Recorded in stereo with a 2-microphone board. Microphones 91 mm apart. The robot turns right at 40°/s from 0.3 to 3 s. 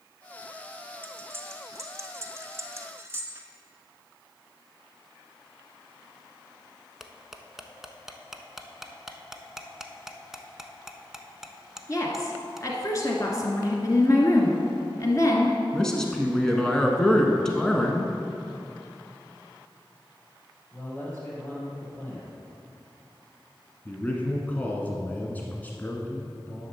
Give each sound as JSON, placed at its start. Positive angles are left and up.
{"t": 1.0, "sound": "cutlery clinking", "side_deg": -25, "distance_m": 0.8}
{"t": 7.0, "sound": "cutlery clinking", "side_deg": -5, "distance_m": 0.6}
{"t": 11.9, "sound": "a woman speaking", "side_deg": 40, "distance_m": 1.5}
{"t": 15.7, "sound": "a man speaking", "side_deg": 5, "distance_m": 1.1}
{"t": 20.7, "sound": "a man speaking", "side_deg": 25, "distance_m": 3.5}
{"t": 23.9, "sound": "a man speaking", "side_deg": 20, "distance_m": 1.2}